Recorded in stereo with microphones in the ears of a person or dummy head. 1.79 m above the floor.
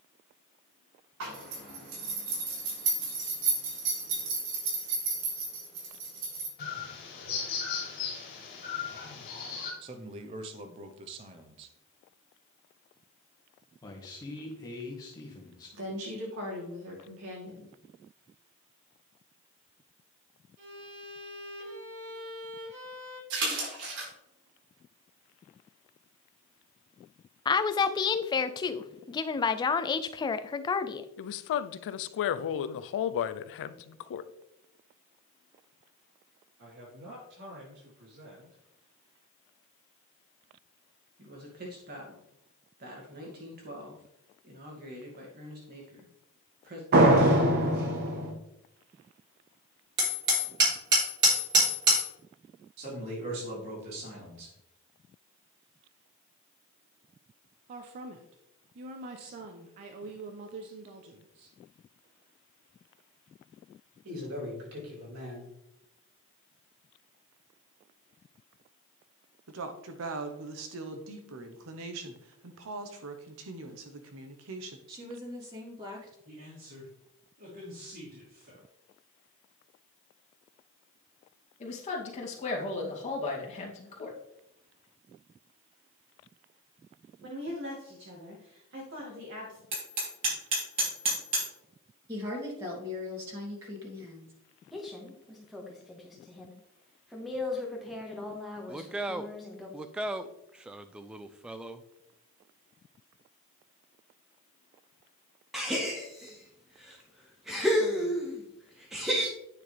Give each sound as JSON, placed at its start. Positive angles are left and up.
{"t": 1.2, "sound": "a zipper", "side_deg": -80, "distance_m": 4.0}
{"t": 6.6, "sound": "a bird", "side_deg": 55, "distance_m": 3.0}
{"t": 9.8, "sound": "a man speaking", "side_deg": -35, "distance_m": 1.0}
{"t": 13.8, "sound": "a man speaking", "side_deg": 15, "distance_m": 1.8}
{"t": 15.7, "sound": "a woman speaking", "side_deg": -70, "distance_m": 3.0}
{"t": 20.6, "sound": "a violin", "side_deg": -45, "distance_m": 5.0}
{"t": 23.3, "sound": "a splash", "side_deg": -70, "distance_m": 4.5}
{"t": 27.4, "sound": "a woman speaking", "side_deg": 15, "distance_m": 0.5}
{"t": 31.2, "sound": "a woman speaking", "side_deg": 70, "distance_m": 0.6}
{"t": 36.6, "sound": "a man speaking", "side_deg": -70, "distance_m": 4.0}
{"t": 41.2, "sound": "a man speaking", "side_deg": -50, "distance_m": 2.5}
{"t": 46.9, "sound": "a door slam", "side_deg": -50, "distance_m": 1.2}
{"t": 50.0, "sound": "hammering", "side_deg": -30, "distance_m": 4.0}
{"t": 52.8, "sound": "a man speaking", "side_deg": -45, "distance_m": 5.0}
{"t": 57.7, "sound": "a woman speaking", "side_deg": -40, "distance_m": 0.8}
{"t": 64.0, "sound": "a man speaking", "side_deg": -80, "distance_m": 4.5}
{"t": 69.5, "sound": "a woman speaking", "side_deg": -70, "distance_m": 1.2}
{"t": 74.9, "sound": "a woman speaking", "side_deg": -25, "distance_m": 4.0}
{"t": 76.2, "sound": "a man speaking", "side_deg": -50, "distance_m": 3.0}
{"t": 81.6, "sound": "a woman speaking", "side_deg": 40, "distance_m": 2.5}
{"t": 87.2, "sound": "a woman speaking", "side_deg": -55, "distance_m": 2.0}
{"t": 89.7, "sound": "hammering", "side_deg": -40, "distance_m": 5.0}
{"t": 92.1, "sound": "a woman speaking", "side_deg": -20, "distance_m": 3.0}
{"t": 94.7, "sound": "a woman speaking", "side_deg": -5, "distance_m": 1.5}
{"t": 98.7, "sound": "a man speaking", "side_deg": -5, "distance_m": 0.5}
{"t": 105.5, "sound": "a gasp", "side_deg": -5, "distance_m": 1.7}